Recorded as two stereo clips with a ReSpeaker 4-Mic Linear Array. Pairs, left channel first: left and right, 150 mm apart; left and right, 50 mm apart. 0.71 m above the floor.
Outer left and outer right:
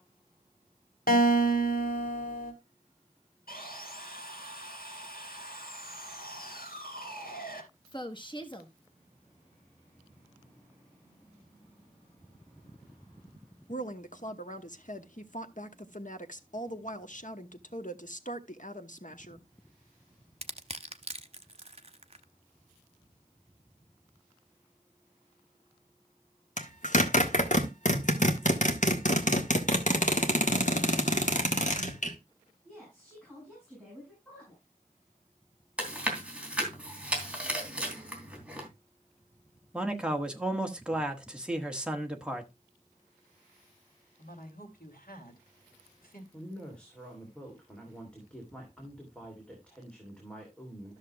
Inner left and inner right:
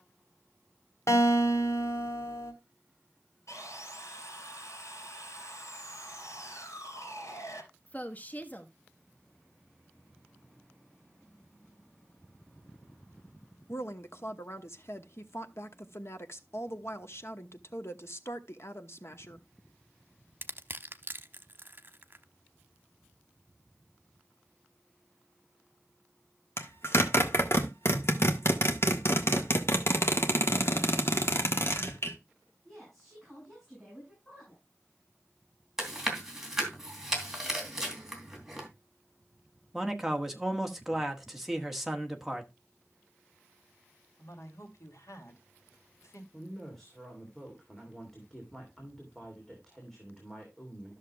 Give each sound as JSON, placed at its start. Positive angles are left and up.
{"t": 1.1, "sound": "a guitar", "side_deg": 80, "distance_m": 3.0}
{"t": 3.5, "sound": "sawing", "side_deg": 85, "distance_m": 3.5}
{"t": 7.9, "sound": "a woman speaking", "side_deg": 30, "distance_m": 1.0}
{"t": 13.7, "sound": "a woman speaking", "side_deg": 60, "distance_m": 1.1}
{"t": 20.4, "sound": "crushing", "side_deg": -45, "distance_m": 0.7}
{"t": 26.6, "sound": "a zipper", "side_deg": 55, "distance_m": 1.5}
{"t": 32.6, "sound": "a woman speaking", "side_deg": 0, "distance_m": 8.0}
{"t": 35.8, "sound": "chewing", "side_deg": -10, "distance_m": 3.0}
{"t": 39.7, "sound": "a man speaking", "side_deg": -5, "distance_m": 1.5}
{"t": 44.2, "sound": "a woman speaking", "side_deg": 75, "distance_m": 2.5}
{"t": 46.3, "sound": "a woman speaking", "side_deg": 5, "distance_m": 2.5}